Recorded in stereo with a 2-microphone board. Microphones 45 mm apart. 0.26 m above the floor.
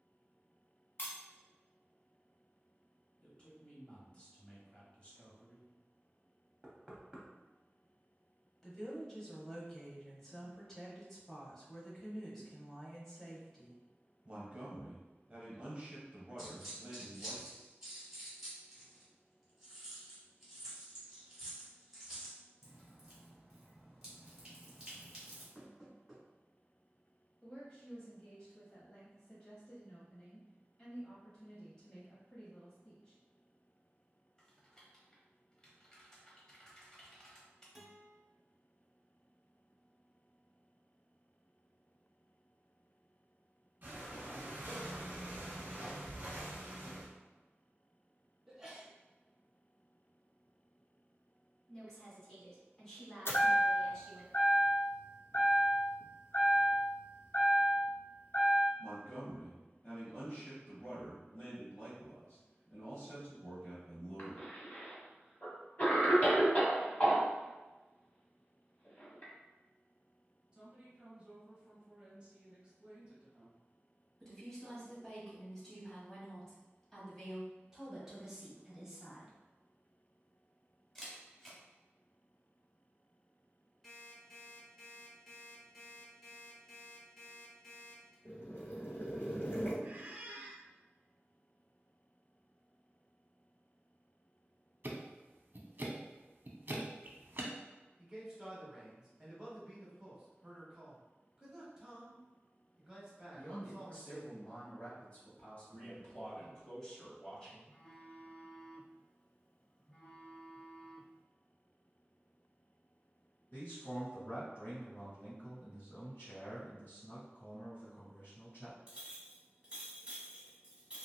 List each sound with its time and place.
1.0 s breaking glass: 60° left (ahead or behind), 1.2 m
3.2 s a man speaking: 25° left (ahead or behind), 1.0 m
6.6 s knocking: 15° right (ahead or behind), 0.7 m
8.6 s a woman speaking: 10° left (ahead or behind), 1.1 m
14.2 s a man speaking: 25° right (ahead or behind), 1.0 m
16.4 s a dropped coin: 5° right (ahead or behind), 1.6 m
22.6 s dripping: 10° right (ahead or behind), 1.7 m
25.6 s knocking: centre (ahead or behind), 1.5 m
27.4 s a woman speaking: 20° left (ahead or behind), 1.2 m
34.4 s typing on a keyboard: 15° left (ahead or behind), 0.9 m
37.8 s a guitar: 5° right (ahead or behind), 0.8 m
43.8 s breathing: 40° right (ahead or behind), 1.6 m
48.5 s a sneeze: 10° right (ahead or behind), 1.0 m
51.7 s a woman speaking: 15° left (ahead or behind), 2.0 m
53.2 s a chime: 70° left (ahead or behind), 0.9 m
58.8 s a man speaking: 25° left (ahead or behind), 1.3 m
64.2 s a cough: 40° left (ahead or behind), 1.3 m
70.5 s a woman speaking: 25° right (ahead or behind), 1.1 m
74.2 s a woman speaking: 15° left (ahead or behind), 1.6 m
77.7 s a woman speaking: 10° right (ahead or behind), 1.1 m
81.0 s a camera shutter: 5° left (ahead or behind), 1.0 m
83.8 s an alarm clock: 5° left (ahead or behind), 1.5 m
88.2 s boiling: 65° left (ahead or behind), 1.2 m
89.8 s a squeak: 40° right (ahead or behind), 0.6 m
94.8 s ticking: 50° right (ahead or behind), 0.5 m
98.0 s a man speaking: 15° right (ahead or behind), 1.2 m
103.4 s a man speaking: 30° left (ahead or behind), 1.3 m
105.7 s a man speaking: 15° left (ahead or behind), 1.4 m
107.7 s a phone buzzing: 30° left (ahead or behind), 0.6 m
113.5 s a man speaking: 40° left (ahead or behind), 1.6 m
118.9 s a clink: 20° right (ahead or behind), 1.2 m